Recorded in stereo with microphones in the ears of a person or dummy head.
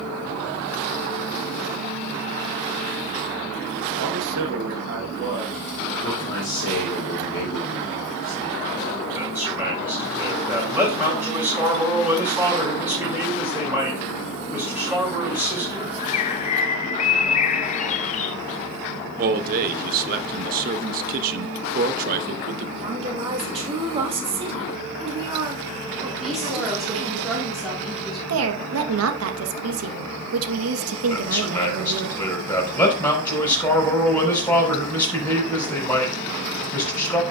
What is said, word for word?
What can I say that will enable you? Sir Magnus declared, let Mountjoy Scarborough and his father misbehave as they might. Mister Scarborough's sister. All day he slept in the servant's kitchen for a trifle with the wonder lies the true lost city, and we are obese royalty and throw himself into his there, but let not that displease you, which we used to think of. Sir Magnus declared that let Mountjoy Scarborough and his father have misbehaved as they might. Mister Scarborough.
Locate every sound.
4.0 s a man speaking: 60° right (ahead or behind), 0.6 m; by 5.6 s 55° right (ahead or behind), 2 m
6.0 s a man speaking: 25° left (ahead or behind), 2.5 m
9.2 s a man speaking: 10° right (ahead or behind), 5 m
16.0 s a bird: 35° left (ahead or behind), 0.6 m
19.2 s a man speaking: 40° right (ahead or behind), 0.7 m
22.8 s a woman speaking: 25° right (ahead or behind), 1.7 m
26.2 s a woman speaking: centre (ahead or behind), 2 m
28.3 s a woman speaking: 80° right, 1.3 m
31.1 s a man speaking: 10° left (ahead or behind), 4.5 m